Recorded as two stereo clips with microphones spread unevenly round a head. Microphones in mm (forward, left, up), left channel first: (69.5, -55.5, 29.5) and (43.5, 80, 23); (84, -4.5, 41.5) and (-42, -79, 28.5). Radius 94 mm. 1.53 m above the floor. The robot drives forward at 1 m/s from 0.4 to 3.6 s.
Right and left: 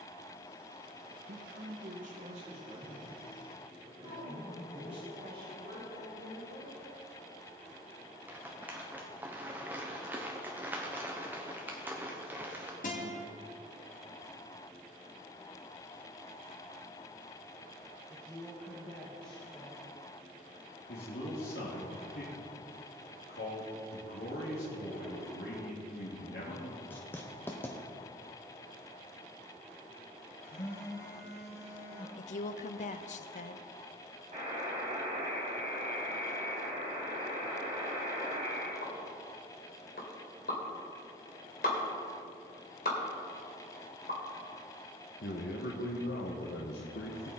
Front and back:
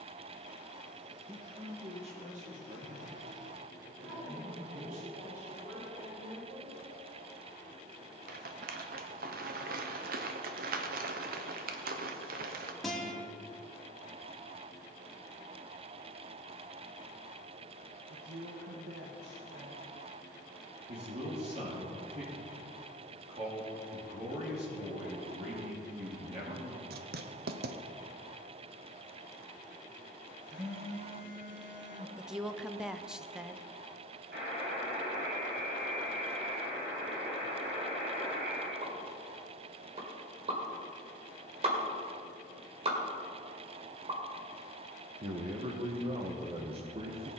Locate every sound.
1.3 s a man speaking: 130° left, 1.0 m; by 5.0 s 165° left, 3 m
4.0 s a woman speaking: 110° left, 4.5 m
8.3 s a rattle: straight behind, 0.8 m
12.8 s a guitar: 55° right, 2.5 m
18.1 s a woman speaking: 160° right, 1.3 m
20.9 s a man speaking: 100° right, 2.5 m
26.9 s writing: 160° right, 0.8 m
30.4 s a phone buzzing: 120° right, 3 m
32.2 s a woman speaking: 60° right, 0.5 m
34.3 s a buzzer: 170° left, 4.5 m
38.8 s a pop: 100° right, 2 m
45.2 s a man speaking: 95° right, 1.1 m